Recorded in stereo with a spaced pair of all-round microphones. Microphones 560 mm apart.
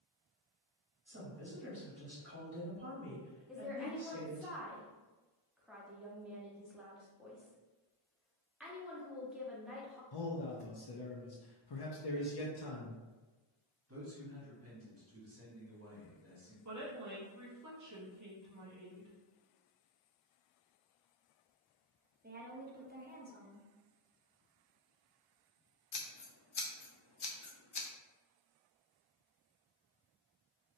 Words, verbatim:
Some visitors have just called in upon me. Is there anyone inside? Cried the young man in his loudest voice. Anyone who will give a night holiday. Hold on, said Aramis. Perhaps there is yet time. Those who had repented to the sending away of their sins. But at length reflection came to my aid. They had only to put their hands on him.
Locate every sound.
1.1 s a woman speaking: 25° right (ahead or behind), 1.9 m
3.5 s a woman speaking: centre (ahead or behind), 0.8 m
10.1 s a man speaking: 45° left (ahead or behind), 0.5 m
13.9 s a man speaking: 25° right (ahead or behind), 1.1 m
16.6 s a woman speaking: 30° right (ahead or behind), 0.7 m
22.2 s a woman speaking: 20° right (ahead or behind), 0.5 m
25.9 s scissors: 45° left (ahead or behind), 0.5 m